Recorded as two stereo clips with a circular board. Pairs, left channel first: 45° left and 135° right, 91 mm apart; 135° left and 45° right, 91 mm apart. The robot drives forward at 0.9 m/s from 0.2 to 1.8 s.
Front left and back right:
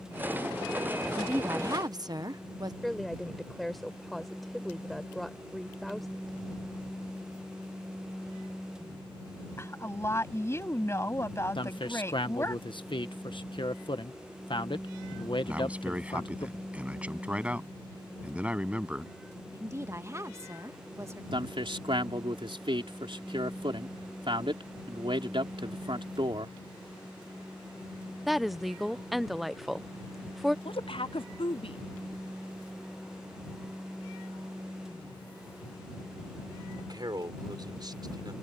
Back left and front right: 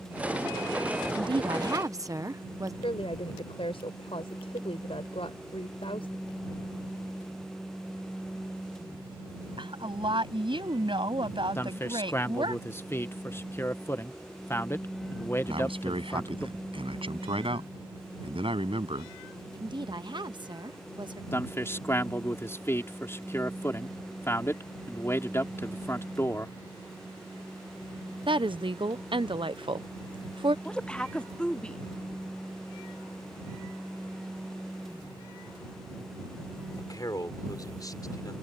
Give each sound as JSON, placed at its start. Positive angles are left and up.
{"t": 1.1, "sound": "a woman speaking", "azimuth_deg": -60}
{"t": 2.8, "sound": "a woman speaking", "azimuth_deg": 130}
{"t": 9.6, "sound": "a woman speaking", "azimuth_deg": -15}
{"t": 11.6, "sound": "a man speaking", "azimuth_deg": 70}
{"t": 15.5, "sound": "a man speaking", "azimuth_deg": -60}
{"t": 19.5, "sound": "a woman speaking", "azimuth_deg": -75}
{"t": 21.3, "sound": "a man speaking", "azimuth_deg": -160}
{"t": 28.3, "sound": "a woman speaking", "azimuth_deg": -45}
{"t": 30.6, "sound": "a woman speaking", "azimuth_deg": 55}
{"t": 36.8, "sound": "a man speaking", "azimuth_deg": -175}